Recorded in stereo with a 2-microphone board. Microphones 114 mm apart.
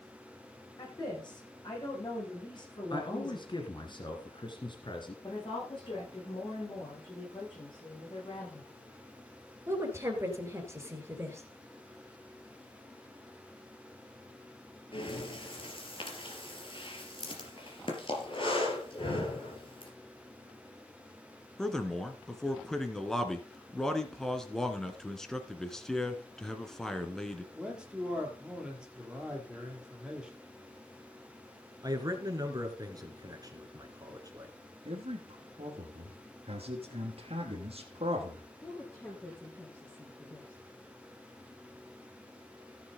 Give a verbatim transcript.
At this, I don't know in the least for what I always give myself a Christmas present. But her thought was directed more and more to the approaching scene with her grandmother. What would Temperance and Hepsy say to this? Furthermore, before quitting the lobby, Roddy paused long enough to instruct the vestiaire to have a fire laid. Whence do our opponents derive their information? I have written a number of things in connection with my college life. Every proverb has its antagonist proverb. What would Temperance and Hepsy say to this?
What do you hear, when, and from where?
0.8 s a woman speaking: 40° left (ahead or behind), 8 m
2.9 s a man speaking: 45° left (ahead or behind), 2.0 m
5.2 s a woman speaking: 40° left (ahead or behind), 9.5 m
9.7 s a woman speaking: 25° right (ahead or behind), 3 m
14.9 s breathing: 50° left (ahead or behind), 3.5 m
21.6 s a man speaking: 5° left (ahead or behind), 1.6 m
27.5 s a man speaking: 10° right (ahead or behind), 3.5 m
31.8 s a man speaking: 35° right (ahead or behind), 2 m
34.9 s a man speaking: 60° right (ahead or behind), 2.5 m
38.6 s a woman speaking: 10° left (ahead or behind), 3.5 m